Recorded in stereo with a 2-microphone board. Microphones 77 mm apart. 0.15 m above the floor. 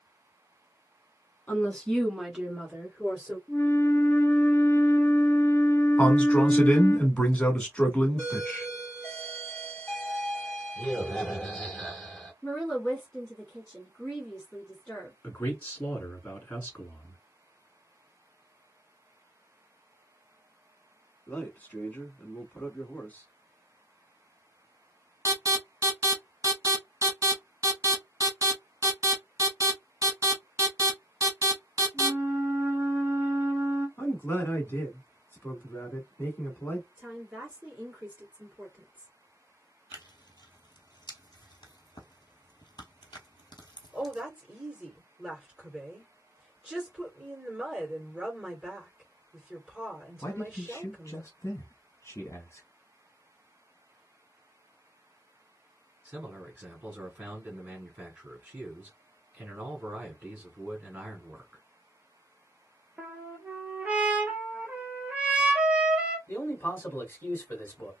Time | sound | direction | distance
1.5 | a woman speaking | 25° left (ahead or behind) | 1.1 m
3.5 | a flute | 35° left (ahead or behind) | 0.8 m
6.0 | a man speaking | 20° left (ahead or behind) | 1.1 m
8.2 | a doorbell | 10° right (ahead or behind) | 2.5 m
12.4 | a woman speaking | 10° left (ahead or behind) | 1.5 m
15.2 | a man speaking | 25° left (ahead or behind) | 1.7 m
21.3 | a man speaking | 20° left (ahead or behind) | 1.1 m
25.2 | an alarm | 40° right (ahead or behind) | 1.0 m
31.9 | a flute | 30° right (ahead or behind) | 2.5 m
34.0 | a man speaking | 30° left (ahead or behind) | 1.2 m
37.0 | a woman speaking | 15° right (ahead or behind) | 1.9 m
39.9 | tearing paper | 70° left (ahead or behind) | 1.0 m
43.9 | a woman speaking | 10° right (ahead or behind) | 2 m
50.2 | a man speaking | 40° left (ahead or behind) | 1.7 m
56.0 | a man speaking | 20° right (ahead or behind) | 1.4 m
63.0 | a trumpet | 15° right (ahead or behind) | 1.1 m
66.3 | a man speaking | 30° left (ahead or behind) | 1.5 m